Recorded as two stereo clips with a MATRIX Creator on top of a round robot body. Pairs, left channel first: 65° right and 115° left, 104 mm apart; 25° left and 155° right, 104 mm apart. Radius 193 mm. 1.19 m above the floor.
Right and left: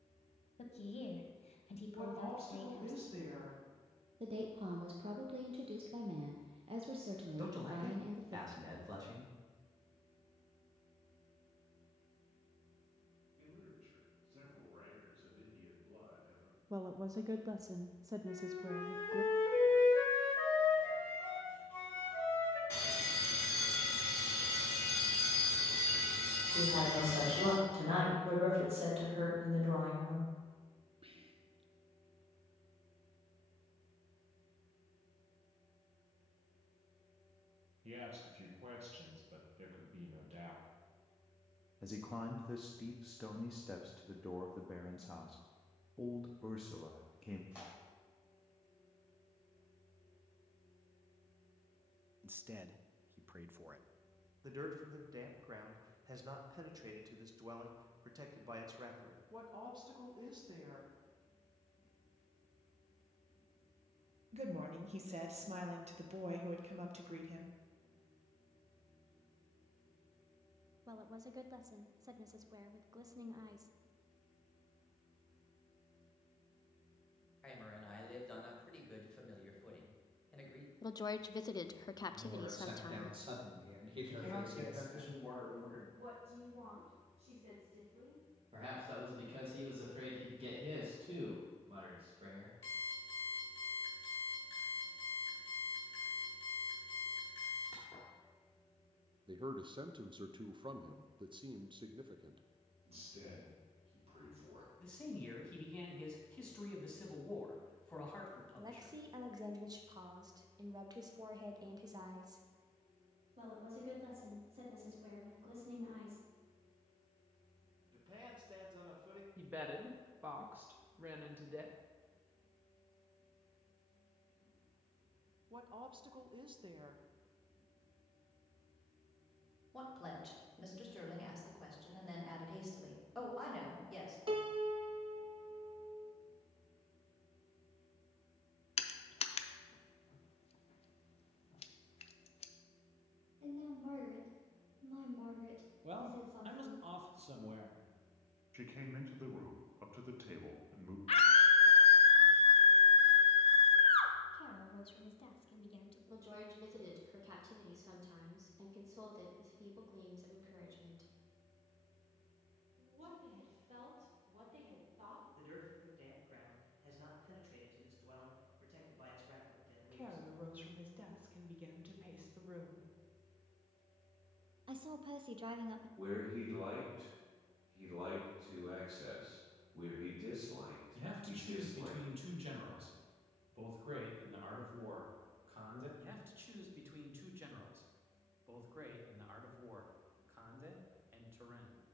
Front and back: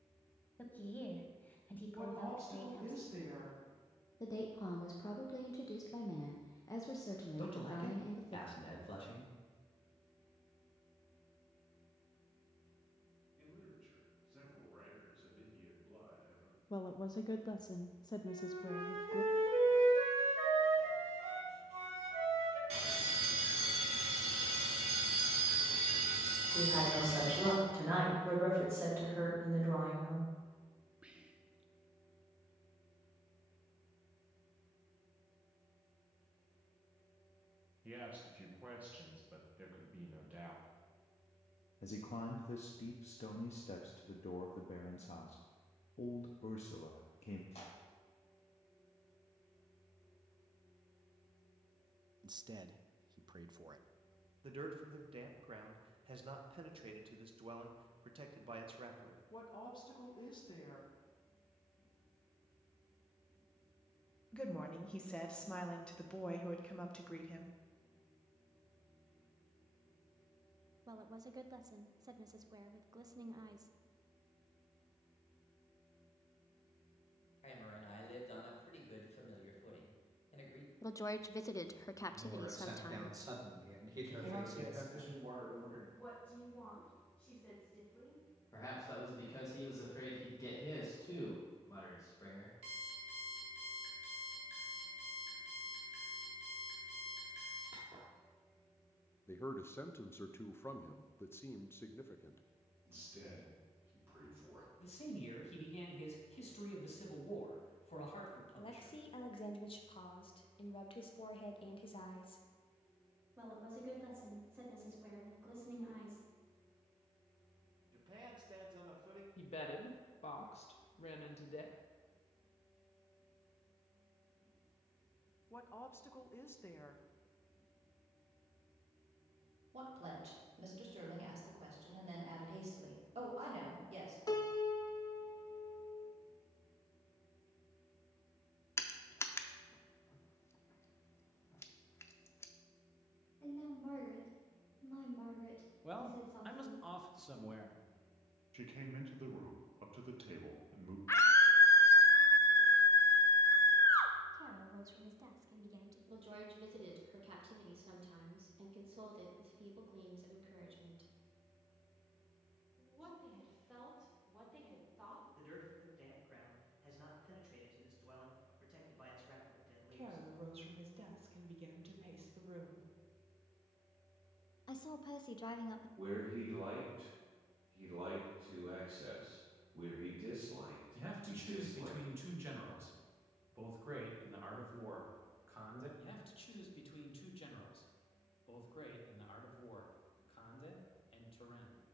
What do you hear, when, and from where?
0.6 s a woman speaking: 50° right, 0.8 m
1.9 s a woman speaking: 140° left, 4 m
4.2 s a woman speaking: 80° left, 0.6 m
7.4 s a man speaking: 55° left, 1.6 m
13.4 s a man speaking: 120° left, 3.5 m
16.7 s a woman speaking: 65° left, 0.5 m
18.2 s a flute: 140° right, 1.5 m
22.7 s a bell: 135° right, 1.2 m
26.5 s a woman speaking: 135° left, 2.5 m
31.0 s whispering: 125° left, 0.9 m
37.8 s a man speaking: 125° left, 0.9 m
41.8 s a man speaking: 25° left, 0.6 m
47.5 s tearing paper: 35° left, 3.5 m
52.2 s a man speaking: 175° left, 0.6 m
54.4 s a man speaking: 170° left, 0.9 m
59.3 s a woman speaking: 65° left, 1.4 m
64.3 s a woman speaking: 105° left, 0.9 m
70.9 s a woman speaking: 160° left, 0.8 m
77.4 s a man speaking: 15° left, 1.5 m
80.8 s a woman speaking: 30° right, 0.6 m
82.1 s a man speaking: 145° left, 1.7 m
84.0 s a man speaking: 165° right, 3.5 m
86.0 s a woman speaking: 100° left, 1.7 m
88.5 s a man speaking: 85° left, 1.8 m
92.6 s an alarm clock: 135° right, 1.0 m
99.3 s a man speaking: 85° left, 0.6 m
102.8 s a man speaking: 135° left, 3.5 m
104.8 s a man speaking: 15° left, 1.7 m
108.6 s a woman speaking: 60° left, 0.8 m
113.4 s a woman speaking: 135° left, 3.5 m
117.9 s a man speaking: 155° left, 1.9 m
119.4 s a woman speaking: 40° left, 0.6 m
125.5 s a woman speaking: 85° left, 0.8 m
129.7 s a woman speaking: 155° right, 2.5 m
134.3 s a piano: 80° left, 0.5 m
138.8 s crushing: 45° right, 0.5 m
143.4 s a woman speaking: 95° left, 3.5 m
145.8 s a man speaking: 115° left, 1.0 m
148.5 s a man speaking: straight behind, 1.2 m
151.1 s a scream: 40° right, 0.7 m
154.3 s a woman speaking: 100° right, 1.1 m
156.1 s a woman speaking: 175° left, 1.8 m
162.8 s a woman speaking: 120° left, 2.5 m
165.3 s a man speaking: 120° left, 4 m
169.9 s a woman speaking: 170° right, 1.7 m
174.7 s a woman speaking: 70° left, 0.5 m
176.0 s a man speaking: 170° left, 1.6 m
180.9 s a man speaking: 135° left, 1.8 m
186.0 s a man speaking: 45° left, 1.4 m